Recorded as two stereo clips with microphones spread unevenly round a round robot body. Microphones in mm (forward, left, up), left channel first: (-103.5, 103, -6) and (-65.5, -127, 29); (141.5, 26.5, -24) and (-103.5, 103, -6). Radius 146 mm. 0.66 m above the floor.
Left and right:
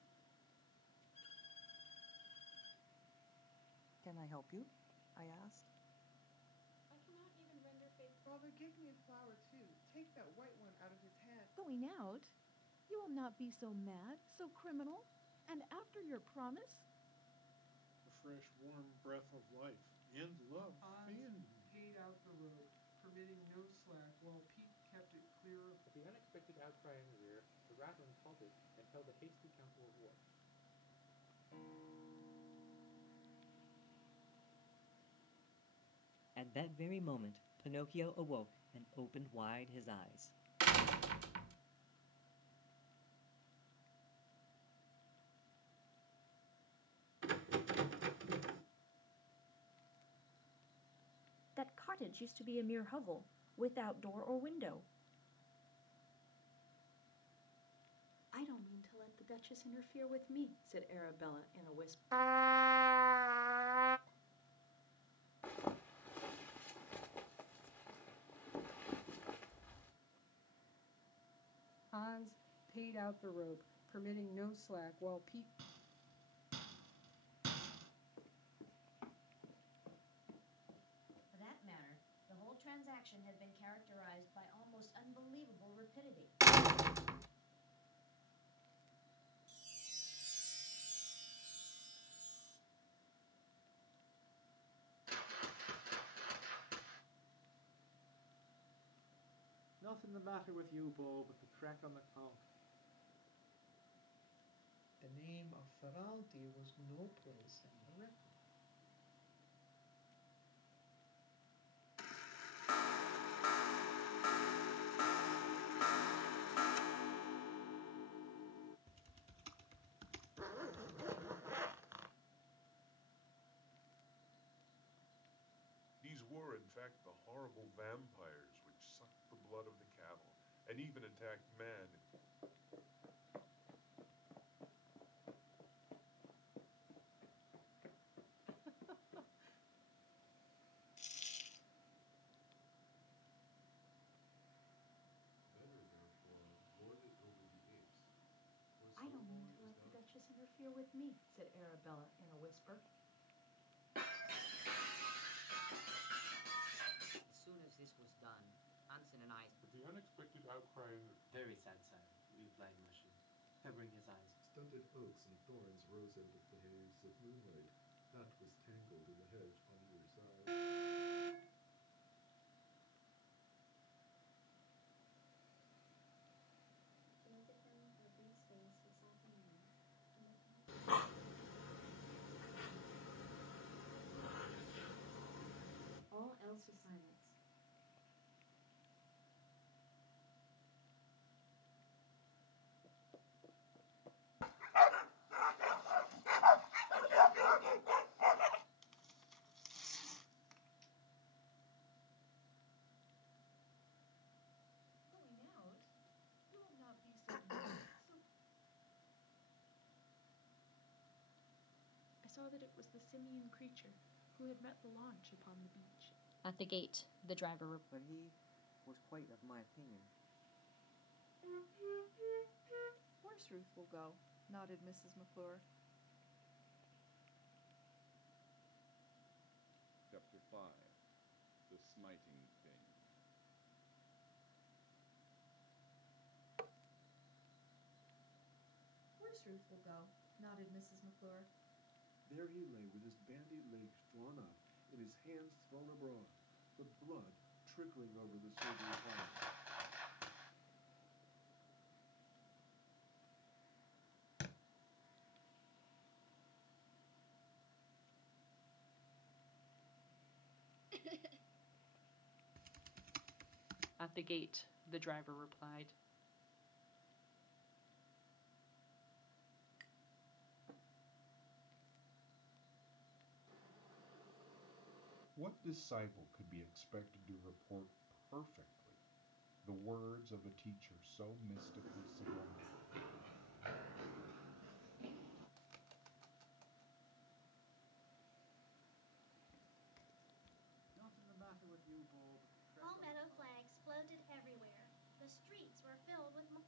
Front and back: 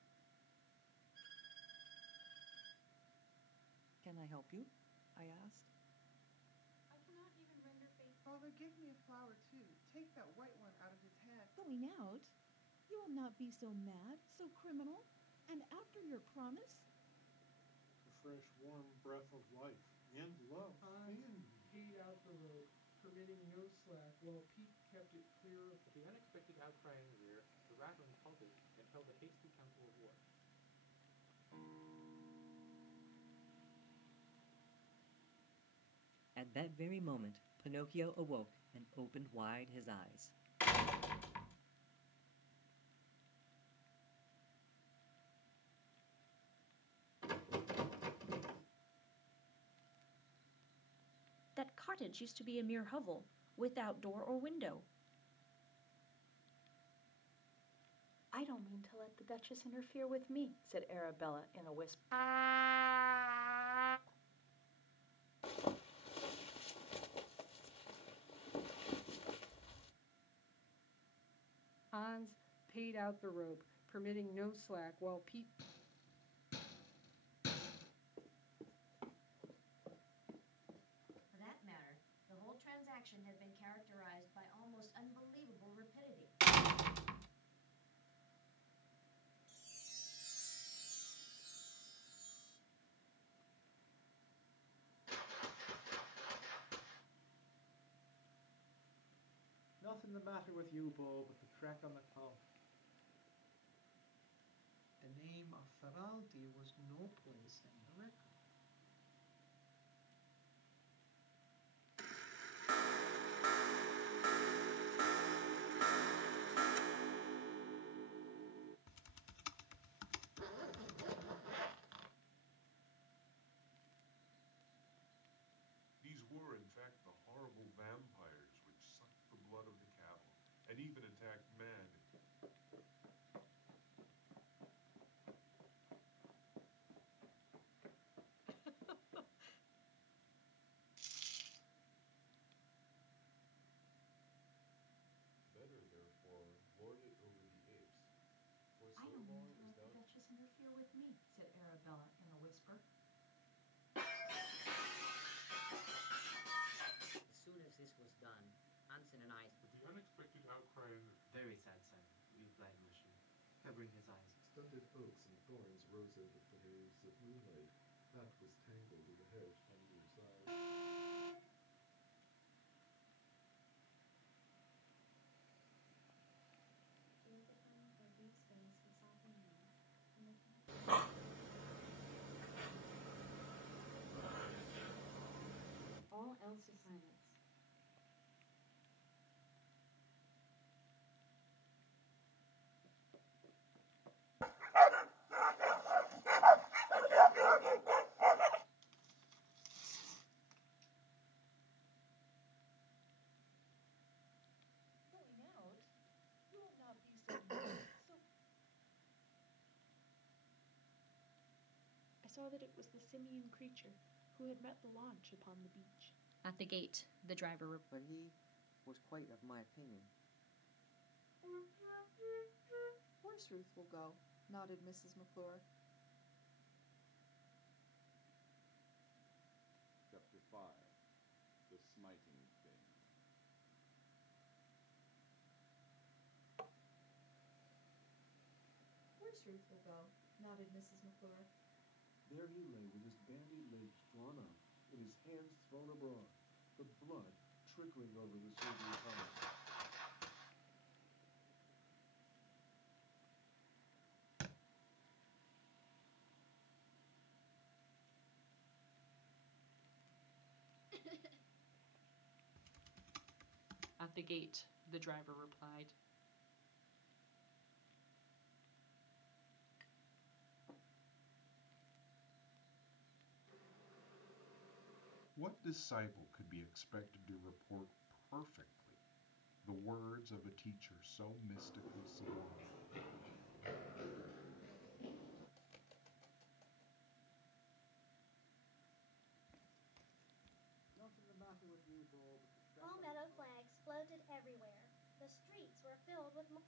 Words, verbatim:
Can I help you? I asked. I cannot even render faith. Father, give me a flower too. Take that white one out of his head. Going out? You will not be so mad, so criminal, and after your promise? The fresh, warm breath of life and love. Hans paid out the rope, permitting no slack, while Pete kept it clear of... With the unexpected outcry in the rear, the Ratlins halted and held a hasty council of war. At that very moment, Pinocchio awoke and opened wide his eyes. That cottage used to be a mere hovel, without door or window. I don't mean to let the Duchess interfere with me, said Arabella in a whisper. Hans paid out the rope, permitting no slack, while Pete... For that matter, the whole transaction had been characterized by almost unbelievable rapidity. Nothing the matter with you, Bo, but the crack on the tongue. The name of Ferralti was no place in the record. These were, in fact, the horrible vampires which sucked the blood of the cattle and even attacked man. Better, therefore, lord it over the apes. For I don't mean to let the Duchess interfere with me, said Arabella in a whisper. As soon as this was done, Hansen and I... With the unexpected outcry in the... Very sad sight, replied Mushin, covering his eyes. Stunted oaks and thorns rose out of the haze of moonlight. That was tangled in the hedge on either side. Identifying Harvey's face, he saw the man, and the all else is silence. Going out? You will not be so so. I saw that it was the simian creature who had met the launch upon the beach. At the gate, the driver replied. But he was quite of my opinion. Of course Ruth will go, nodded Missus McClure. Chapter five. The Smiting Thing. Of course Ruth will go, nodded Missus McClure. There he lay with his bandy legs drawn up and his hands thrown abroad, the blood trickling over the surgery towel. At the gate, the driver replied. What disciple could be expected to report perfectly the words of a teacher so mystically sublime? Nothing the matter with you, Bob. Palmetto flags floated everywhere. The streets were filled with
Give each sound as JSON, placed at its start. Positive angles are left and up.
{"t": 1.1, "sound": "a violin", "azimuth_deg": 160, "distance_m": 2.5}
{"t": 4.0, "sound": "a woman speaking", "azimuth_deg": 135, "distance_m": 0.6}
{"t": 6.9, "sound": "a woman speaking", "azimuth_deg": 160, "distance_m": 2.5}
{"t": 8.2, "sound": "a woman speaking", "azimuth_deg": 150, "distance_m": 4.0}
{"t": 11.6, "sound": "a woman speaking", "azimuth_deg": 180, "distance_m": 0.5}
{"t": 18.1, "sound": "a man speaking", "azimuth_deg": -90, "distance_m": 1.6}
{"t": 20.8, "sound": "a woman speaking", "azimuth_deg": -80, "distance_m": 3.5}
{"t": 25.9, "sound": "a man speaking", "azimuth_deg": 145, "distance_m": 1.7}
{"t": 31.5, "sound": "a guitar", "azimuth_deg": 145, "distance_m": 2.5}
{"t": 36.4, "sound": "a man speaking", "azimuth_deg": 115, "distance_m": 0.6}
{"t": 40.6, "sound": "a door slam", "azimuth_deg": -100, "distance_m": 1.9}
{"t": 47.2, "sound": "a rattle", "azimuth_deg": -120, "distance_m": 1.2}
{"t": 51.6, "sound": "a woman speaking", "azimuth_deg": 60, "distance_m": 0.8}
{"t": 58.3, "sound": "a woman speaking", "azimuth_deg": 65, "distance_m": 1.2}
{"t": 62.1, "sound": "a trumpet", "azimuth_deg": -160, "distance_m": 0.7}
{"t": 64.1, "sound": "a clink", "azimuth_deg": -130, "distance_m": 9.0}
{"t": 65.4, "sound": "a zipper", "azimuth_deg": 30, "distance_m": 0.9}
{"t": 71.9, "sound": "a woman speaking", "azimuth_deg": 55, "distance_m": 0.9}
{"t": 75.6, "sound": "a rattle", "azimuth_deg": -65, "distance_m": 2.5}
{"t": 78.2, "sound": "running footsteps", "azimuth_deg": 100, "distance_m": 1.9}
{"t": 81.3, "sound": "a woman speaking", "azimuth_deg": 165, "distance_m": 6.0}
{"t": 86.4, "sound": "a door slam", "azimuth_deg": -160, "distance_m": 1.1}
{"t": 89.5, "sound": "a chime", "azimuth_deg": -140, "distance_m": 2.5}
{"t": 95.1, "sound": "a whoosh", "azimuth_deg": -135, "distance_m": 7.0}
{"t": 99.8, "sound": "a man speaking", "azimuth_deg": -50, "distance_m": 1.0}
{"t": 105.0, "sound": "a woman speaking", "azimuth_deg": 150, "distance_m": 4.0}
{"t": 112.0, "sound": "a chime", "azimuth_deg": 115, "distance_m": 0.6}
{"t": 118.9, "sound": "typing on a keyboard", "azimuth_deg": -10, "distance_m": 0.6}
{"t": 120.4, "sound": "a zipper", "azimuth_deg": -155, "distance_m": 1.4}
{"t": 126.0, "sound": "a man speaking", "azimuth_deg": -175, "distance_m": 2.5}
{"t": 132.1, "sound": "footsteps", "azimuth_deg": -150, "distance_m": 3.0}
{"t": 138.5, "sound": "a giggle", "azimuth_deg": -10, "distance_m": 0.7}
{"t": 141.0, "sound": "a dropped coin", "azimuth_deg": 160, "distance_m": 1.0}
{"t": 145.5, "sound": "a man speaking", "azimuth_deg": 100, "distance_m": 3.0}
{"t": 149.0, "sound": "a woman speaking", "azimuth_deg": -175, "distance_m": 5.5}
{"t": 153.9, "sound": "breaking glass", "azimuth_deg": -130, "distance_m": 6.5}
{"t": 157.3, "sound": "a man speaking", "azimuth_deg": -60, "distance_m": 2.0}
{"t": 159.6, "sound": "a man speaking", "azimuth_deg": -150, "distance_m": 7.0}
{"t": 161.2, "sound": "a man speaking", "azimuth_deg": -150, "distance_m": 7.0}
{"t": 164.4, "sound": "a man speaking", "azimuth_deg": -135, "distance_m": 8.0}
{"t": 170.5, "sound": "an alarm", "azimuth_deg": -120, "distance_m": 2.5}
{"t": 177.2, "sound": "a woman speaking", "azimuth_deg": 145, "distance_m": 3.0}
{"t": 180.7, "sound": "breathing", "azimuth_deg": 120, "distance_m": 2.5}
{"t": 186.1, "sound": "a woman speaking", "azimuth_deg": -115, "distance_m": 2.0}
{"t": 192.8, "sound": "footsteps", "azimuth_deg": -175, "distance_m": 1.7}
{"t": 194.4, "sound": "a dog barking", "azimuth_deg": 85, "distance_m": 0.7}
{"t": 198.8, "sound": "tearing paper", "azimuth_deg": -170, "distance_m": 1.8}
{"t": 205.1, "sound": "a woman speaking", "azimuth_deg": 115, "distance_m": 3.5}
{"t": 207.3, "sound": "throat clearing", "azimuth_deg": 100, "distance_m": 0.9}
{"t": 212.2, "sound": "a woman speaking", "azimuth_deg": 105, "distance_m": 1.2}
{"t": 216.4, "sound": "a woman speaking", "azimuth_deg": 135, "distance_m": 0.7}
{"t": 217.9, "sound": "a man speaking", "azimuth_deg": 45, "distance_m": 0.6}
{"t": 221.4, "sound": "a flute", "azimuth_deg": -140, "distance_m": 1.9}
{"t": 223.2, "sound": "a woman speaking", "azimuth_deg": 20, "distance_m": 0.7}
{"t": 230.1, "sound": "a man speaking", "azimuth_deg": -120, "distance_m": 0.8}
{"t": 236.6, "sound": "tapping", "azimuth_deg": -130, "distance_m": 0.7}
{"t": 239.2, "sound": "a woman speaking", "azimuth_deg": -130, "distance_m": 8.5}
{"t": 242.3, "sound": "a man speaking", "azimuth_deg": -55, "distance_m": 1.3}
{"t": 248.6, "sound": "a whoosh", "azimuth_deg": -165, "distance_m": 4.0}
{"t": 254.4, "sound": "a thud", "azimuth_deg": 145, "distance_m": 1.3}
{"t": 260.9, "sound": "laughter", "azimuth_deg": -140, "distance_m": 1.1}
{"t": 262.6, "sound": "typing on a keyboard", "azimuth_deg": -135, "distance_m": 0.6}
{"t": 264.0, "sound": "a woman speaking", "azimuth_deg": 180, "distance_m": 1.3}
{"t": 269.8, "sound": "tapping", "azimuth_deg": -95, "distance_m": 0.9}
{"t": 273.5, "sound": "boiling", "azimuth_deg": -150, "distance_m": 5.5}
{"t": 275.4, "sound": "a man speaking", "azimuth_deg": -20, "distance_m": 0.9}
{"t": 281.6, "sound": "running footsteps", "azimuth_deg": -105, "distance_m": 1.4}
{"t": 285.6, "sound": "a bird", "azimuth_deg": -85, "distance_m": 1.5}
{"t": 289.5, "sound": "footsteps", "azimuth_deg": 75, "distance_m": 0.7}
{"t": 290.9, "sound": "a man speaking", "azimuth_deg": -90, "distance_m": 1.5}
{"t": 292.8, "sound": "a woman speaking", "azimuth_deg": -100, "distance_m": 3.0}